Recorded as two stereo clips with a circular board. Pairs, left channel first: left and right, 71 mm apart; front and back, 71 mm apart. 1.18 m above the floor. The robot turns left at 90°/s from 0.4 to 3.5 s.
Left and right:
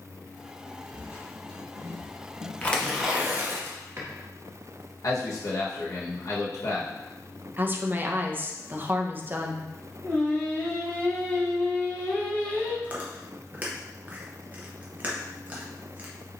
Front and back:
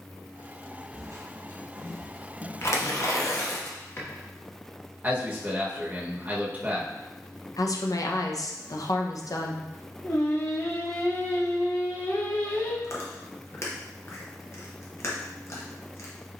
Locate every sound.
0.9 s footsteps: 150° right, 2 m; by 3.6 s 10° left, 3 m
2.6 s tearing paper: 30° left, 1.0 m; by 4.1 s 50° right, 1.0 m
5.0 s a man speaking: 120° left, 1.6 m
7.6 s a woman speaking: 30° right, 0.7 m
10.0 s singing: 25° left, 2.0 m
12.8 s chewing: 30° right, 1.0 m